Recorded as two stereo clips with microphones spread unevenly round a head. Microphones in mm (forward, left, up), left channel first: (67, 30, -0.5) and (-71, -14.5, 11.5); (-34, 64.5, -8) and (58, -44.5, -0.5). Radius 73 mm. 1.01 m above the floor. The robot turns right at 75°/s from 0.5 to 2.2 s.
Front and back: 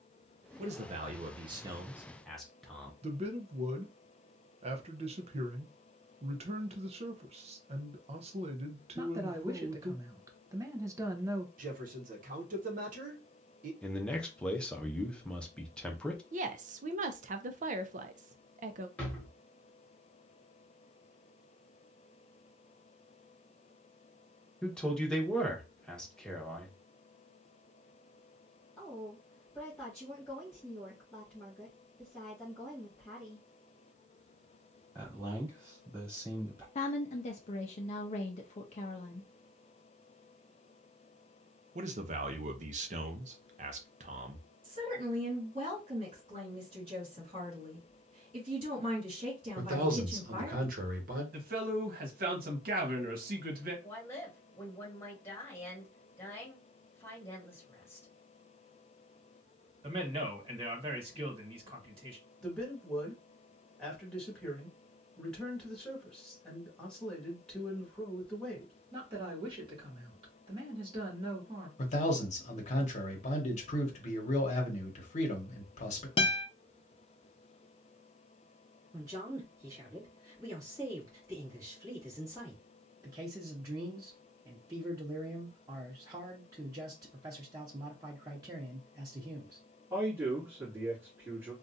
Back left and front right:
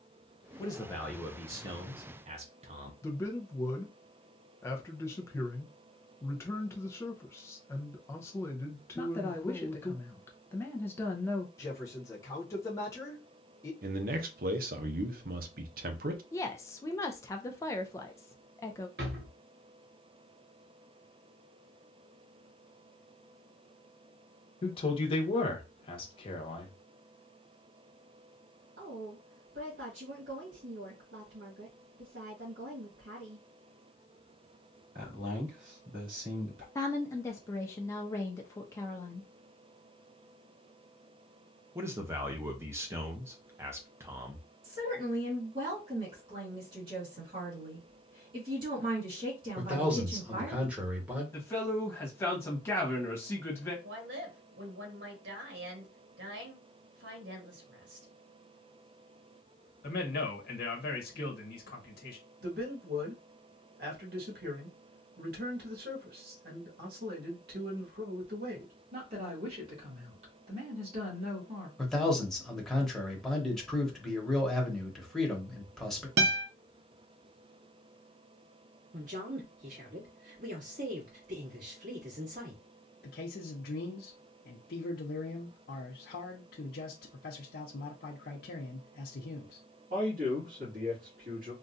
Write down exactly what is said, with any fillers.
What is the value of these stones? Asked Tom. The bit of wood, after disappearing, returned to the surface and oscillated to... Not that I wish it to come out. The man has done no... Jefferson's account of the matter? It... In the next place, our youth must be temperate. Yes, we must have the fireflies. Echo. Who told you they were? Asked Caroline. Oh, but I thought you weren't going to New York, laughed Margaret. Besides, I'm going with Patty. At length, there seemed... Famine and desperation now reigned at Fort Caroline. What is the value of these stones? Asked Tom. Certainly, and welcome, exclaimed Mister Joseph heartily. If you don't mind a shakedown by the kitchen fire. On the contrary, but... The fellow has found some cavern or secret ve... Why live when one might die, and, dying, find endless rest? The men know, and they are very skilled in these computations. The bit of wood, after disappearing, returned to the surface and oscillated to and fro with the wave. Not that I wish it to come out. The man has done no harm. For thousands, on the contrary, bondage proved to be a real avenue to freedom and prosperity. John, he shouted, we are saved. The English fleet is in sight. The cases of dreams and fever delirium are as hard to adjust to Professor Stout's modified criterion as to Hume's. I do, said the ex-pugil.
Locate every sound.
0.6 s a man speaking: 175° left, 0.6 m; by 2.9 s 65° right, 0.6 m
3.0 s a man speaking: 175° right, 0.6 m
8.9 s a woman speaking: 160° left, 0.6 m
11.6 s a man speaking: 165° right, 1.0 m
13.8 s a man speaking: 60° right, 0.7 m
16.3 s a woman speaking: 170° right, 0.6 m
19.0 s a drawer: 65° right, 1.6 m
24.6 s a man speaking: 95° left, 1.0 m
28.8 s a woman speaking: 65° right, 1.8 m
35.0 s a man speaking: 90° right, 2.5 m
36.8 s a woman speaking: 60° left, 0.6 m
41.8 s a man speaking: 125° right, 0.7 m
44.6 s a woman speaking: 110° right, 2.5 m
49.6 s a man speaking: 130° right, 1.2 m
51.3 s a man speaking: 160° right, 1.3 m
53.8 s a woman speaking: 60° right, 1.4 m
59.8 s a man speaking: 145° left, 1.4 m
62.4 s a man speaking: 65° right, 1.6 m
68.9 s a woman speaking: 105° right, 1.8 m
71.8 s a man speaking: 45° left, 1.0 m
76.2 s a guitar: 40° right, 0.6 m
78.9 s a man speaking: 90° right, 2 m
83.0 s a man speaking: 130° left, 0.9 m
89.9 s a man speaking: 85° right, 1.8 m